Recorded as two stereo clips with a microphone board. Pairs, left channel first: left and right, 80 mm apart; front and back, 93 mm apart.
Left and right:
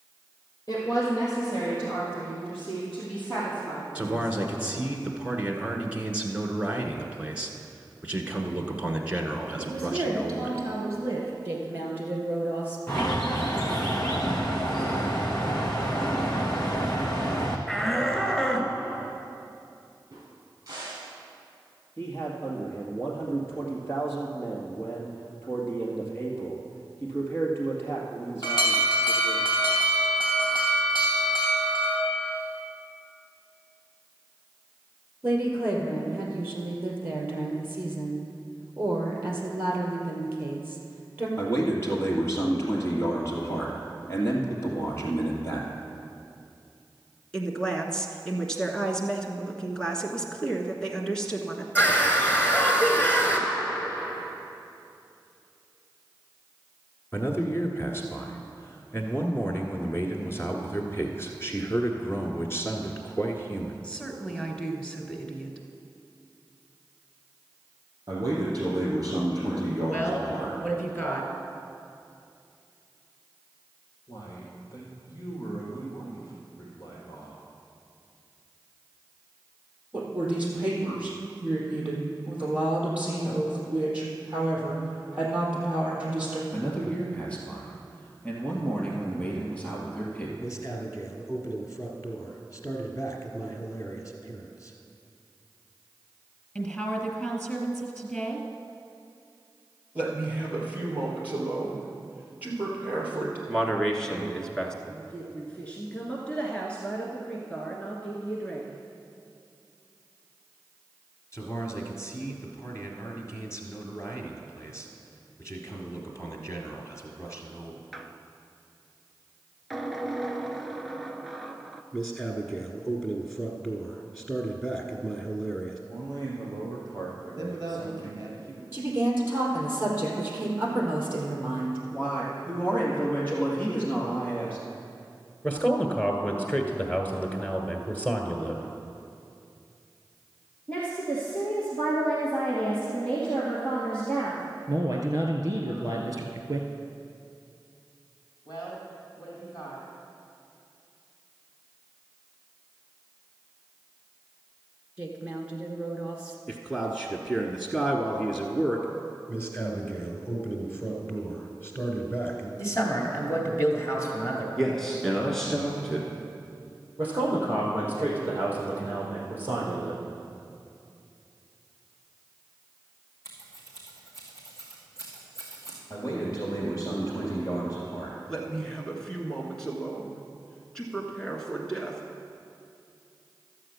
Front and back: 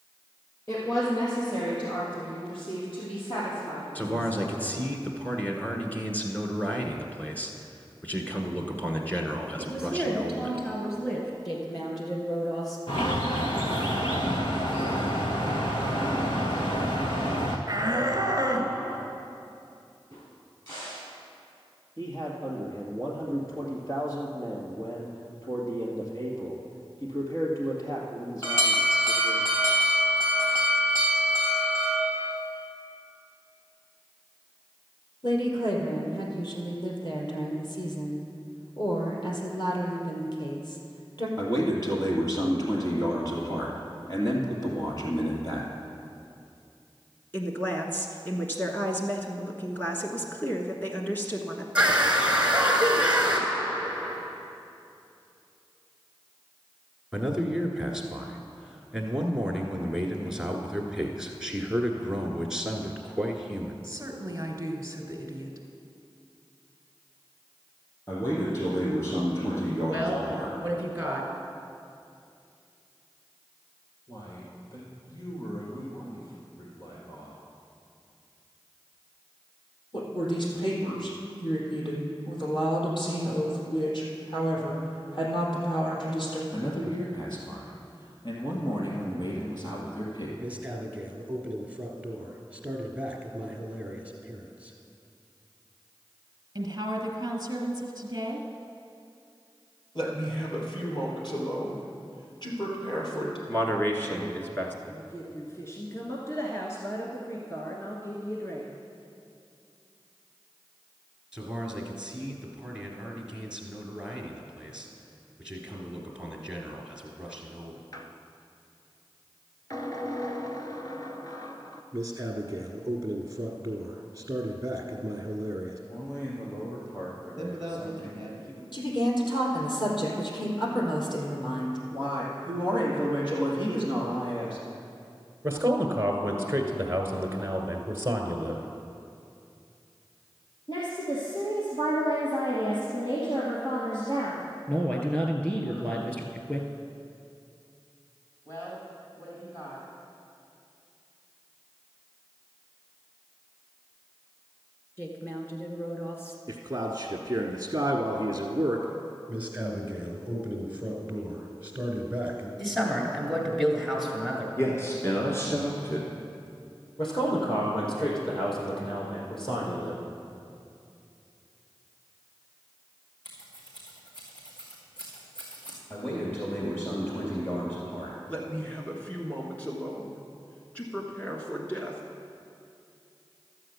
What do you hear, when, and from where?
0.7 s a woman speaking: 55° left, 3 m; by 4.6 s 15° right, 5.5 m
4.0 s a man speaking: 40° right, 1.2 m
9.6 s a woman speaking: 50° right, 1.8 m
11.4 s a woman speaking: 30° right, 2.5 m
12.9 s a bird: 30° left, 1.6 m
17.7 s a shout: 170° left, 1.5 m
20.1 s a crack: 40° right, 4.5 m
22.0 s a man speaking: 40° left, 2 m
28.4 s an alarm: 60° left, 2.5 m
35.2 s a woman speaking: 30° right, 2.5 m
41.4 s a man speaking: 45° left, 2.5 m
47.3 s a woman speaking: 30° left, 1.1 m
51.8 s a scream: 120° left, 1.7 m
57.1 s a man speaking: 105° left, 1.3 m
63.8 s a woman speaking: 155° left, 1.3 m
68.1 s a man speaking: 50° right, 4.5 m
69.9 s a woman speaking: 125° left, 1.7 m
74.1 s a man speaking: 50° left, 3 m
79.9 s a woman speaking: 20° right, 3.5 m
86.5 s a man speaking: 20° left, 2 m
90.4 s a man speaking: 110° left, 1.5 m
96.5 s a woman speaking: 150° left, 1.5 m
100.0 s a man speaking: 25° right, 3 m
103.5 s a man speaking: 25° left, 1.2 m
104.9 s a woman speaking: 30° left, 1.4 m
111.3 s a man speaking: 105° left, 1.7 m
117.9 s a squeak: straight ahead, 0.7 m
121.9 s a man speaking: 175° left, 1.3 m
125.9 s a man speaking: 50° right, 4 m
127.4 s a man speaking: 45° right, 2.5 m
128.7 s a woman speaking: 25° right, 2.5 m
131.9 s a man speaking: 25° left, 3 m
135.4 s a man speaking: 140° left, 1.3 m
140.7 s a woman speaking: 20° left, 2 m
144.7 s a man speaking: 65° right, 2.0 m
148.4 s a woman speaking: 55° left, 4 m
155.0 s a woman speaking: 30° right, 1.6 m
156.5 s a man speaking: straight behind, 1.2 m
159.3 s a man speaking: 125° left, 1.6 m
162.6 s a man speaking: 90° left, 1.9 m
164.6 s a man speaking: 10° left, 1.4 m
167.0 s a man speaking: 25° right, 3.5 m
173.2 s scissors: 40° left, 3.5 m
175.9 s a man speaking: 60° left, 2.5 m
178.3 s a man speaking: 30° left, 1.2 m